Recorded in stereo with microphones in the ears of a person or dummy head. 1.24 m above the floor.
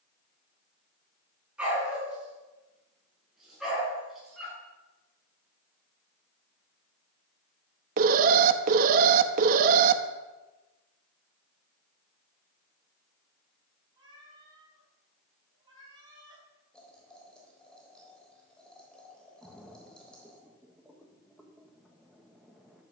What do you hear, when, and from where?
1.6 s a dog barking: 5° right (ahead or behind), 6 m; by 4.6 s centre (ahead or behind), 8 m
8.0 s an alarm: 55° right (ahead or behind), 1.0 m
14.0 s a cat meowing: 20° right (ahead or behind), 6 m
16.7 s boiling: 5° left (ahead or behind), 3.5 m
19.4 s a splash: centre (ahead or behind), 1.7 m